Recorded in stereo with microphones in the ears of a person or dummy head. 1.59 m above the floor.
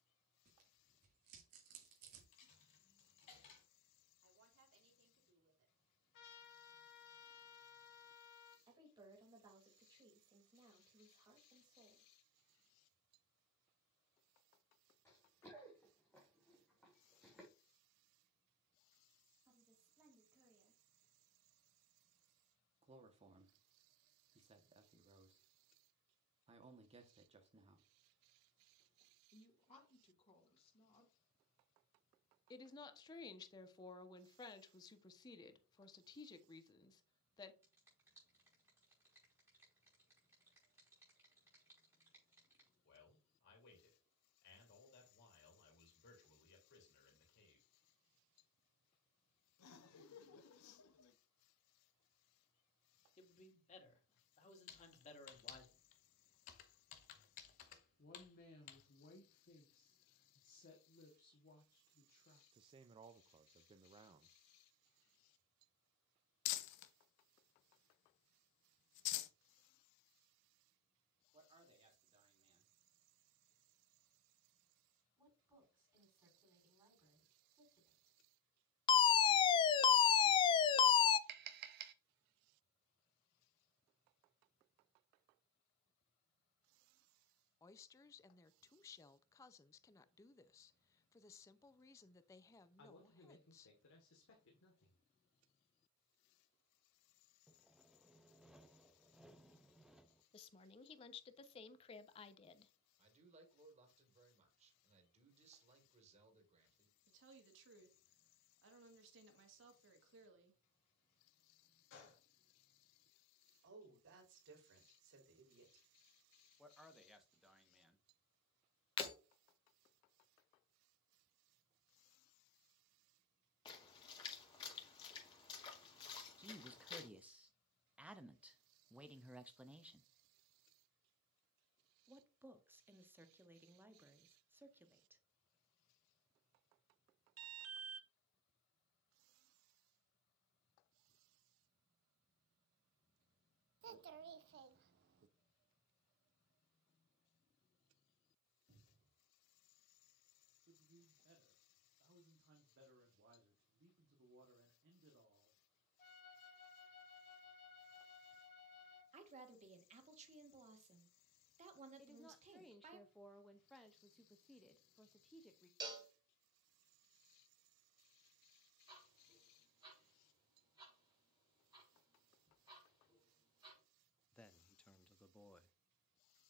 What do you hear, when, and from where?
0.5 s tearing paper: 50° right (ahead or behind), 2 m
2.3 s a dropped coin: 35° left (ahead or behind), 1.8 m
4.2 s a woman speaking: 75° right (ahead or behind), 3.5 m
6.1 s a trumpet: 60° left (ahead or behind), 2 m
8.7 s a woman speaking: 25° right (ahead or behind), 3 m
15.1 s running footsteps: 15° left (ahead or behind), 4.5 m; by 17.5 s 5° right (ahead or behind), 3.5 m
19.4 s a woman speaking: 10° right (ahead or behind), 2 m
22.8 s a man speaking: 30° right (ahead or behind), 1.3 m
29.3 s a woman speaking: 35° left (ahead or behind), 2 m
32.5 s a woman speaking: 20° left (ahead or behind), 1.1 m
37.6 s a finger snap: 15° right (ahead or behind), 5 m
42.9 s a man speaking: 60° left (ahead or behind), 3 m
49.6 s laughter: 85° left, 1.0 m
53.2 s a man speaking: 35° left (ahead or behind), 2.5 m
54.7 s typing on a keyboard: 45° left (ahead or behind), 1.0 m
58.0 s a woman speaking: 45° left (ahead or behind), 1.4 m
62.5 s a man speaking: 30° right (ahead or behind), 0.6 m
66.5 s crumpling: 60° left (ahead or behind), 0.8 m
71.3 s a man speaking: 30° right (ahead or behind), 3 m
75.2 s a woman speaking: 15° right (ahead or behind), 5.5 m
78.9 s a fire alarm: 25° left (ahead or behind), 0.5 m
81.3 s tapping: 55° right (ahead or behind), 0.6 m
87.6 s a woman speaking: 15° left (ahead or behind), 0.7 m
92.8 s a man speaking: 65° left (ahead or behind), 1.7 m
97.5 s sawing: 5° right (ahead or behind), 0.6 m
100.3 s a woman speaking: 30° left (ahead or behind), 1.0 m
103.0 s a man speaking: 35° right (ahead or behind), 2 m
107.1 s a woman speaking: 70° right (ahead or behind), 2 m
111.9 s a gunshot: 65° left (ahead or behind), 2.5 m
113.6 s a woman speaking: 75° right (ahead or behind), 3.5 m
116.6 s a man speaking: centre (ahead or behind), 1.2 m
119.0 s breaking glass: 30° left (ahead or behind), 1.5 m
123.7 s a splash: 25° left (ahead or behind), 1.8 m
126.4 s a man speaking: 5° right (ahead or behind), 0.6 m
132.1 s a woman speaking: 10° right (ahead or behind), 1.0 m
137.4 s an alarm: 80° right, 1.0 m
143.8 s a child speaking: 60° right (ahead or behind), 0.9 m
148.7 s a cupboard door: 45° right (ahead or behind), 3.5 m
150.7 s a man speaking: 60° right (ahead or behind), 1.3 m
156.0 s a flute: 45° left (ahead or behind), 2.5 m
159.1 s a woman speaking: 40° right (ahead or behind), 1.8 m
162.0 s a woman speaking: centre (ahead or behind), 0.7 m
165.8 s a cowbell: 20° right (ahead or behind), 2 m
168.9 s ticking: 20° right (ahead or behind), 4.5 m
174.3 s a man speaking: 5° left (ahead or behind), 0.6 m